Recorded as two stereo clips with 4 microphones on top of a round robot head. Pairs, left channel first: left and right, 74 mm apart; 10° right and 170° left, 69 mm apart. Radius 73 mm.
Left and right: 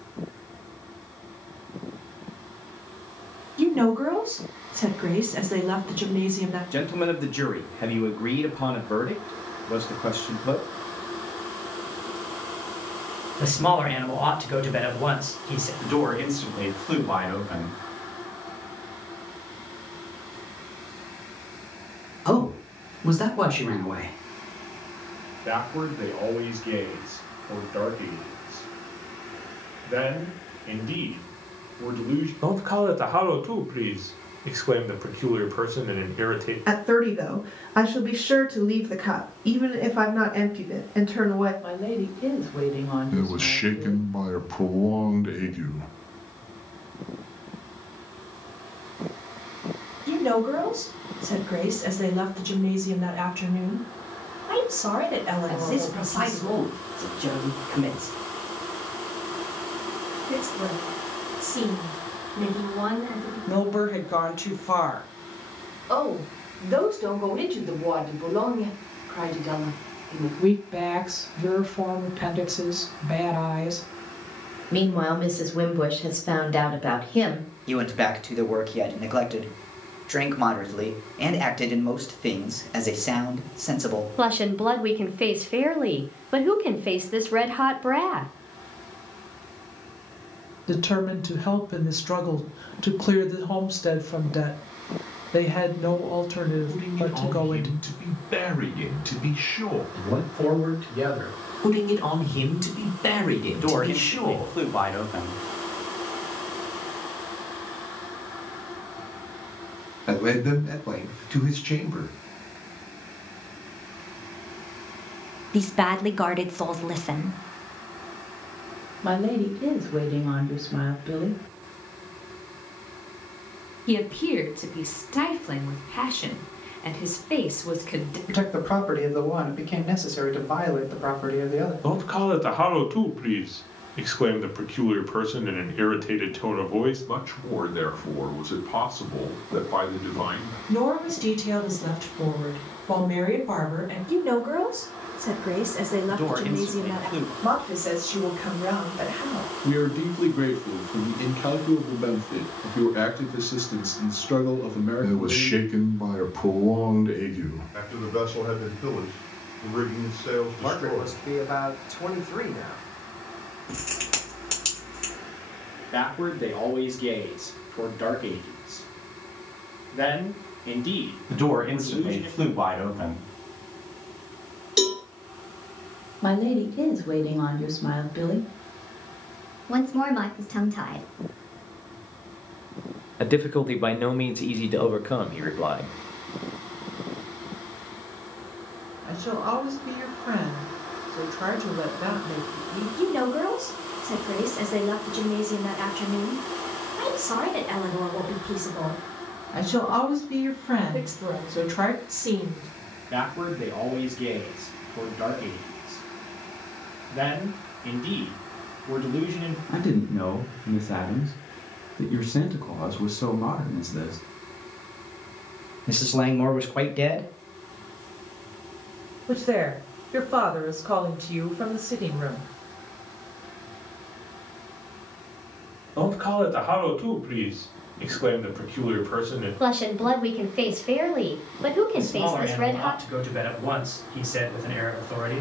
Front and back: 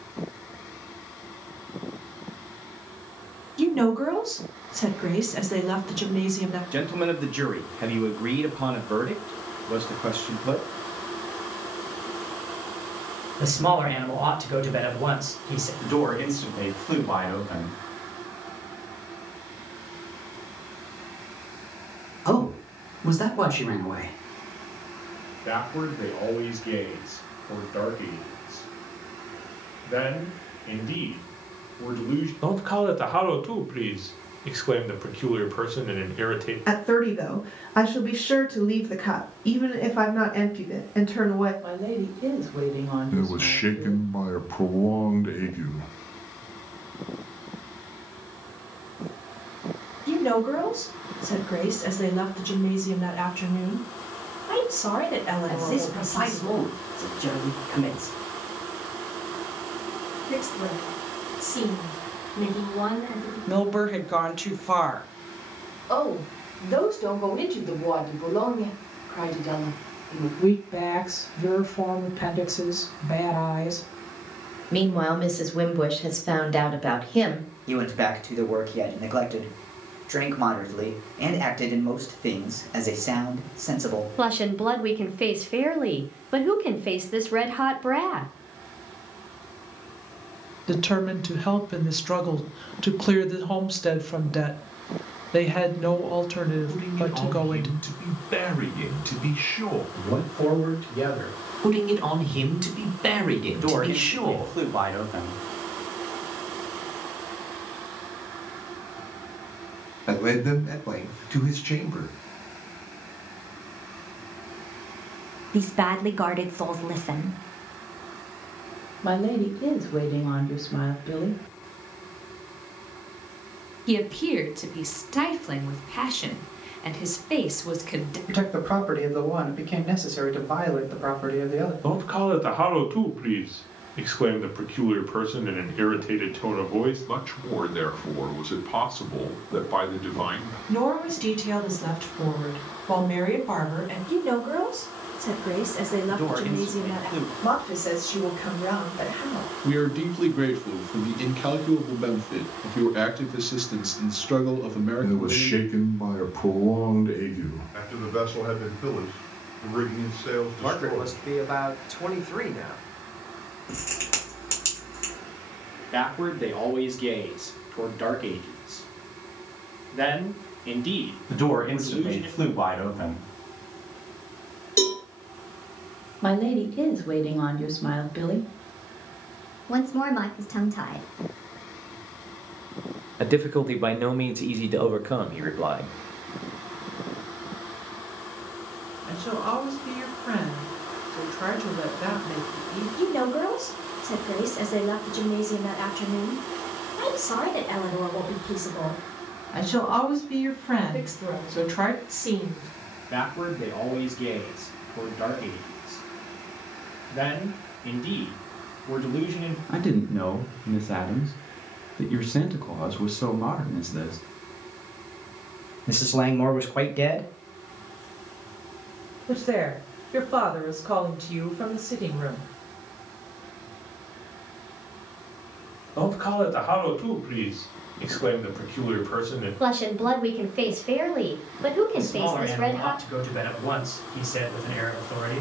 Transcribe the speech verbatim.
You know girls? Said Grace as they left the gymnasium that... Gentlemen of the jury, have you agreed upon a verdict? Was the question put? The smaller animal ought to go to bed at once, he said. The door instantly flew wide open. Oh, was that why she ran away? Backward they always gaze, for dark ages. Then, indeed, were delusions... Don't call it a hollow tube, please, exclaimed the peculiar person in an irritated... At thirty, though, I shall be sure to leave the cup, even if I've not emptied it, and turn away. My lady is waiting on you. It was shaken by a prolonged ague. You know girls? Said Grace as they left the gymnasium that afternoon. I am sorry that Ellen... At this precise moment, said Jeremy, commenced. Pittsburgh. Scene. Making one and... Milburgh had gone too far. Oh, those don't go into the Bois de Boulogne, cried Adela. Weak backs, vermiform appendixes, bad eyes. Meanwhile, Missus Wimbush has found out about him. He went back to the work he had neglected, drank moderately, and acted in most things as a sound, sensible... Flesh and blood we can face fairly, but who can face this red-hot brat? Determined to help in the struggle to clear the homestead from debt, they had no alternative Putting but to go into... to be buried in, to be sure. Went forward together. Putting it on him to be buried in, Door to be sure. Flew wide open. I led them at length to his chamber. These badly guarded souls listen. My lady is waiting on you, smiled Billy. He appeared to be stifling with passion, and his face was condemned. To protect the property of the one, it became necessary to violate the property of the other. Don't call it a hollow tube, please, exclaimed the peculiar person in an irritated tone of voice. Much more, therefore, was it possible that by the divine... Nor was detailed as left forward, while Mary Barber and... You know, girls? Said Grace as they left the, the gymnasium that... Montfort says she will come round, but how? We are deeply grateful for the incalculable benefit of your active assistance in the struggle of American... It was shaken by a prolonged ague. After the vessel had been pillaged, the rigging and sails destroyed. Margaret must be about twenty-three now. Backward they always gaze, toward dark ages. Then, indeed, the door instantly flew wide open. My lady is waiting on you, smiled Billy. Once more, Mike was tongue-tied. A difficulty by no means easy to overcome, he replied. I shall always be your friend, so try to let that make you eat. You know, girls? Said Grace as they left the gymnasium that afternoon. I am sorry that Eleanor won't be peaceable. I shall always be your friend, Fixed throat. So try... Seemed. Backward they always gaze, toward dark ages. Then, indeed, were delusion and... I didn't know, Miss Adams, that your Santa Claus was so modern as this. Missus Langmore was quite dead? Which there, your father is calling to you from the sitting room. Don't call it a hollow tube, please, exclaimed the peculiar person in... Flesh and blood we can face fairly, but who can face this red hot... to go to bed at once, he said with an air of authority.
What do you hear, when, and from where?
3.6 s a woman speaking: 105° right, 0.8 m
6.7 s a man speaking: 110° left, 0.6 m
13.4 s a man speaking: 160° left, 1.0 m
15.8 s a man speaking: 5° right, 1.7 m
22.2 s a man speaking: 15° left, 1.4 m
25.4 s a man speaking: 40° right, 1.0 m
32.4 s a man speaking: 110° right, 0.7 m
36.7 s a woman speaking: 45° right, 0.7 m
41.6 s a woman speaking: 150° left, 1.1 m
43.1 s a man speaking: 15° left, 0.5 m
50.1 s a woman speaking: 50° right, 1.5 m
55.5 s a man speaking: 30° right, 1.4 m
60.3 s a woman speaking: 30° right, 1.6 m
63.5 s a woman speaking: 80° left, 0.6 m
65.9 s a woman speaking: 15° right, 1.4 m
70.4 s a woman speaking: 5° right, 0.8 m
74.7 s a woman speaking: 60° left, 1.1 m
77.7 s a man speaking: 175° right, 0.9 m
84.2 s a woman speaking: 140° right, 0.5 m
90.7 s a woman speaking: 75° left, 0.6 m
96.7 s a man speaking: 40° left, 0.8 m
99.9 s a man speaking: 20° right, 1.8 m
101.6 s a man speaking: 105° left, 0.9 m
103.5 s a man speaking: 145° left, 0.7 m
110.1 s a man speaking: 25° left, 1.1 m
115.5 s a woman speaking: 175° right, 0.5 m
119.0 s a woman speaking: 10° right, 1.3 m
123.9 s a woman speaking: 80° left, 0.8 m
128.3 s a man speaking: 115° left, 1.2 m
131.8 s a man speaking: 175° left, 0.8 m
137.1 s a man speaking: 65° left, 0.9 m
140.7 s a woman speaking: 60° left, 1.6 m
144.1 s a woman speaking: 135° right, 0.8 m
146.1 s a man speaking: 155° right, 0.7 m
147.4 s a woman speaking: 15° right, 1.7 m
149.6 s a man speaking: 95° left, 0.8 m
155.0 s a man speaking: 10° left, 0.9 m
157.7 s a man speaking: 65° left, 1.6 m
160.6 s a man speaking: 75° left, 0.9 m
163.7 s a crack: 15° left, 1.4 m
165.9 s a man speaking: 85° left, 1.3 m
171.3 s a man speaking: 20° right, 1.8 m
174.8 s a cowbell: 10° right, 1.1 m
176.2 s a woman speaking: 60° left, 1.1 m
179.7 s a woman speaking: 20° left, 0.8 m
183.2 s a man speaking: 140° left, 0.5 m
189.1 s a woman speaking: 110° right, 1.0 m
193.0 s a woman speaking: 15° right, 1.3 m
199.5 s a woman speaking: 60° left, 1.7 m
200.9 s a woman speaking: 105° right, 0.9 m
203.1 s a man speaking: 15° right, 1.9 m
209.7 s a man speaking: 65° left, 0.7 m
215.9 s a man speaking: 30° left, 0.7 m
219.3 s a woman speaking: 130° right, 0.9 m
226.0 s a man speaking: 30° right, 1.6 m
229.6 s a woman speaking: 145° right, 1.1 m
231.9 s a man speaking: 30° right, 1.7 m